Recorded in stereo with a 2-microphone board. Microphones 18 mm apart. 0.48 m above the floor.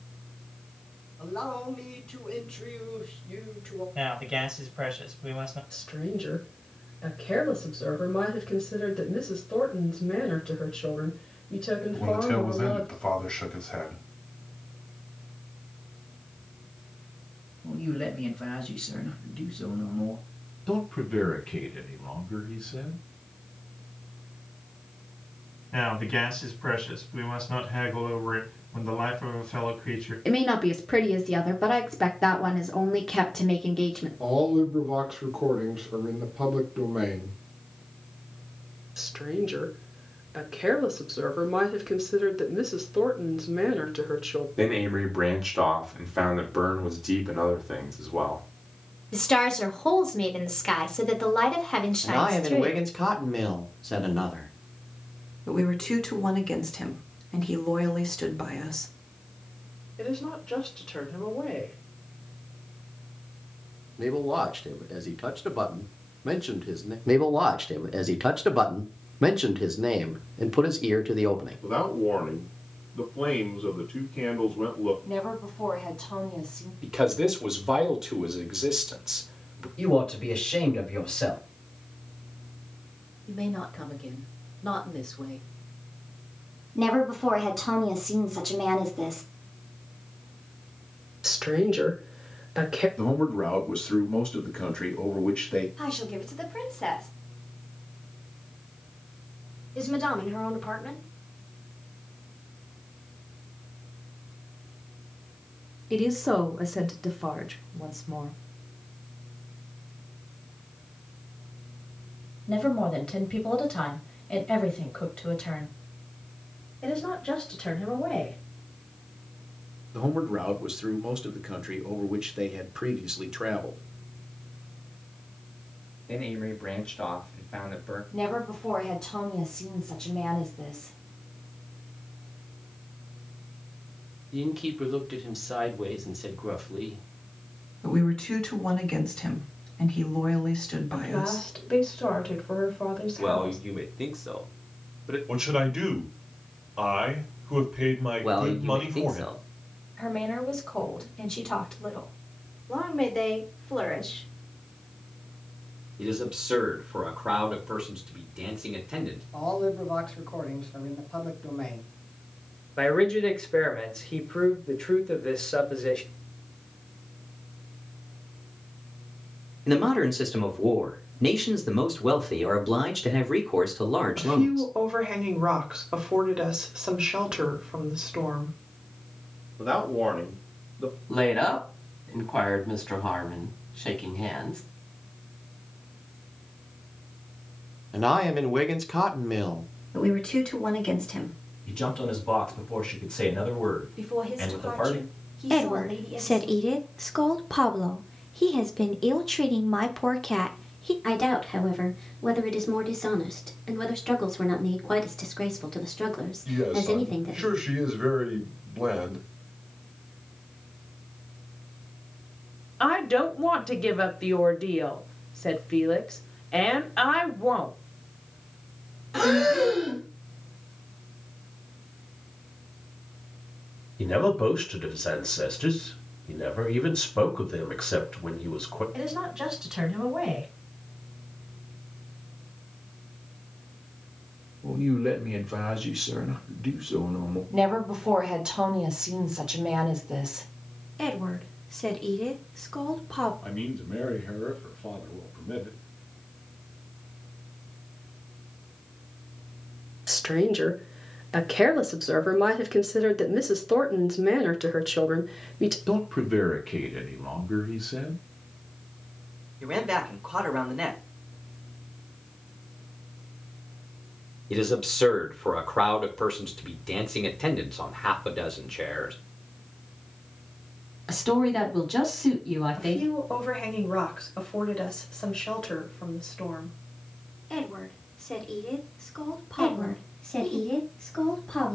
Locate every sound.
1.2 s a man speaking: 70° left (ahead or behind), 3 m
4.0 s a man speaking: 55° right (ahead or behind), 2 m
5.7 s a woman speaking: 60° left (ahead or behind), 1.7 m
11.9 s a man speaking: 65° left (ahead or behind), 2 m
17.6 s a man speaking: 50° left (ahead or behind), 3 m
20.7 s a man speaking: 60° left (ahead or behind), 2.5 m
25.7 s a man speaking: 70° left (ahead or behind), 3.5 m
30.2 s a woman speaking: 20° left (ahead or behind), 0.8 m
34.2 s a man speaking: 20° right (ahead or behind), 1.4 m
39.0 s a woman speaking: 20° right (ahead or behind), 0.9 m
44.6 s a man speaking: 15° right (ahead or behind), 1.4 m
49.1 s a woman speaking: 45° left (ahead or behind), 1.2 m
52.0 s a man speaking: 10° left (ahead or behind), 1.1 m
55.5 s a woman speaking: 25° left (ahead or behind), 1.1 m
60.0 s a woman speaking: 45° left (ahead or behind), 1.8 m
64.0 s a man speaking: 5° right (ahead or behind), 0.9 m
67.1 s a man speaking: 30° right (ahead or behind), 0.8 m
71.6 s a man speaking: 70° left (ahead or behind), 2.5 m
75.0 s a woman speaking: 70° left (ahead or behind), 3 m
76.8 s a man speaking: 30° right (ahead or behind), 1.2 m
79.8 s a man speaking: 60° left (ahead or behind), 3 m
83.3 s a woman speaking: 50° left (ahead or behind), 1.7 m
86.8 s a woman speaking: 5° left (ahead or behind), 1.1 m
91.2 s a woman speaking: 30° right (ahead or behind), 1.2 m
93.0 s a man speaking: 70° left (ahead or behind), 2.5 m
95.8 s a woman speaking: 35° left (ahead or behind), 1.4 m
99.8 s a woman speaking: 60° left (ahead or behind), 2 m
105.9 s a woman speaking: centre (ahead or behind), 0.8 m
112.5 s a woman speaking: 70° left (ahead or behind), 2 m
116.8 s a woman speaking: 55° left (ahead or behind), 1.7 m
119.9 s a man speaking: 45° right (ahead or behind), 1.0 m
126.1 s a man speaking: 70° left (ahead or behind), 2.5 m
128.1 s a woman speaking: 40° left (ahead or behind), 1.6 m
134.3 s a woman speaking: 15° right (ahead or behind), 1.3 m
137.8 s a woman speaking: 70° left (ahead or behind), 3 m
140.9 s a woman speaking: 60° left (ahead or behind), 1.8 m
143.2 s a man speaking: 15° right (ahead or behind), 1.0 m
145.3 s a man speaking: 35° right (ahead or behind), 1.5 m
148.2 s a man speaking: 30° right (ahead or behind), 0.8 m
150.0 s a woman speaking: 50° left (ahead or behind), 1.9 m
152.7 s a woman speaking: 25° left (ahead or behind), 1.7 m
156.0 s a man speaking: 45° right (ahead or behind), 1.5 m
159.3 s a man speaking: 65° left (ahead or behind), 2 m
162.8 s a man speaking: 50° left (ahead or behind), 1.2 m
169.7 s a man speaking: 5° right (ahead or behind), 1.2 m
174.2 s a woman speaking: 60° right (ahead or behind), 1.6 m
179.6 s a man speaking: centre (ahead or behind), 1.0 m
181.1 s a woman speaking: 60° left (ahead or behind), 3 m
187.9 s a man speaking: 5° right (ahead or behind), 0.7 m
189.9 s a woman speaking: 70° left (ahead or behind), 2.5 m
191.7 s a man speaking: 65° left (ahead or behind), 3 m
194.0 s a woman speaking: 30° right (ahead or behind), 1.2 m
195.5 s a woman speaking: 10° left (ahead or behind), 0.8 m
201.0 s a woman speaking: 25° left (ahead or behind), 1.1 m
206.4 s a man speaking: 35° right (ahead or behind), 1.6 m
212.8 s a woman speaking: 35° left (ahead or behind), 0.8 m
219.1 s breathing: 5° right (ahead or behind), 1.7 m
224.0 s a man speaking: 65° left (ahead or behind), 2 m
228.9 s a woman speaking: 40° right (ahead or behind), 2 m
234.6 s a man speaking: 10° right (ahead or behind), 1.4 m
237.5 s a woman speaking: 50° right (ahead or behind), 1.4 m
241.0 s a woman speaking: 25° left (ahead or behind), 1.0 m
243.4 s a man speaking: 70° left (ahead or behind), 2.5 m
250.1 s a woman speaking: 10° right (ahead or behind), 0.8 m
255.9 s a man speaking: centre (ahead or behind), 0.9 m
259.6 s a man speaking: 55° right (ahead or behind), 1.3 m
264.5 s a man speaking: 20° left (ahead or behind), 1.4 m
271.1 s a woman speaking: centre (ahead or behind), 1.6 m
272.8 s a woman speaking: 55° left (ahead or behind), 2.5 m
277.5 s a woman speaking: 45° left (ahead or behind), 1.7 m
279.6 s a woman speaking: 60° left (ahead or behind), 3 m